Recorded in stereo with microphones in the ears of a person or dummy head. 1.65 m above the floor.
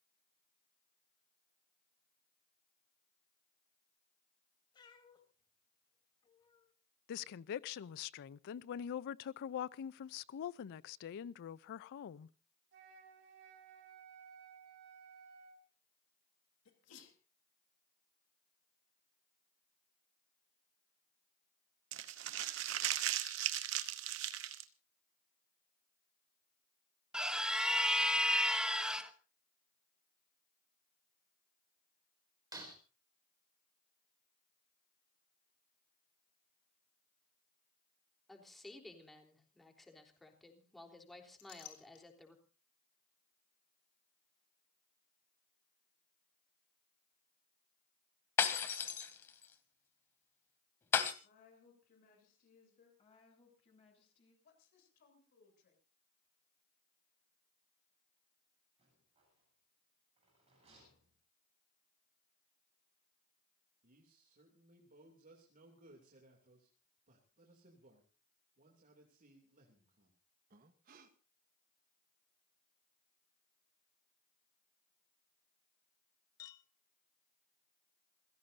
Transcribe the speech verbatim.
This conviction was strengthened when he overtook her walking from school the next day and drove her home. Of saving men, Maxineff corrected, while his wife smiled as at the re- I hope your majesty is very... I hope your majesty... What's this tomfoolery? He certainly bodes us no good, said Athos. But let us embark. Once out at sea, let him come. Huh?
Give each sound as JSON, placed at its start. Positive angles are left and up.
{"t": 4.7, "sound": "a cat meowing", "side_deg": 25, "distance_m": 3.0}
{"t": 7.1, "sound": "a woman speaking", "side_deg": 65, "distance_m": 0.6}
{"t": 12.7, "sound": "a flute", "side_deg": -70, "distance_m": 3.0}
{"t": 16.6, "sound": "a sneeze", "side_deg": 80, "distance_m": 3.5}
{"t": 21.9, "sound": "crumpling", "side_deg": -75, "distance_m": 1.0}
{"t": 27.1, "sound": "a scream", "side_deg": -5, "distance_m": 1.8}
{"t": 32.5, "sound": "breaking glass", "side_deg": -20, "distance_m": 4.0}
{"t": 38.3, "sound": "a woman speaking", "side_deg": 0, "distance_m": 3.5}
{"t": 41.4, "sound": "a clink", "side_deg": 85, "distance_m": 5.5}
{"t": 48.4, "sound": "breaking glass", "side_deg": 20, "distance_m": 1.7}
{"t": 51.2, "sound": "a woman speaking", "side_deg": 55, "distance_m": 8.5}
{"t": 53.0, "sound": "a woman speaking", "side_deg": 35, "distance_m": 10.0}
{"t": 54.4, "sound": "a woman speaking", "side_deg": 65, "distance_m": 8.0}
{"t": 58.8, "sound": "a rattle", "side_deg": -35, "distance_m": 9.0}
{"t": 63.8, "sound": "a man speaking", "side_deg": -50, "distance_m": 3.0}
{"t": 70.5, "sound": "breathing", "side_deg": -55, "distance_m": 1.5}
{"t": 76.4, "sound": "a clink", "side_deg": 25, "distance_m": 0.8}